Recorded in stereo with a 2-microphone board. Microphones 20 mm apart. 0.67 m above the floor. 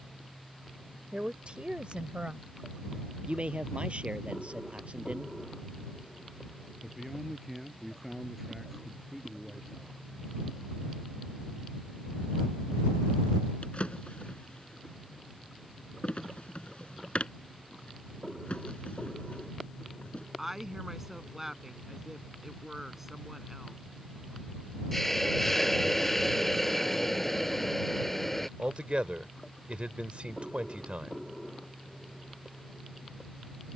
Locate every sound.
1.1 s a woman speaking: 70° right (ahead or behind); by 2.4 s 65° right (ahead or behind)
3.3 s a man speaking: 85° right
6.8 s a man speaking: 5° right (ahead or behind)
13.6 s a drawer: 80° left
20.4 s a woman speaking: 20° right (ahead or behind)
24.9 s a hiss: 15° left (ahead or behind)
28.6 s a man speaking: 75° right (ahead or behind)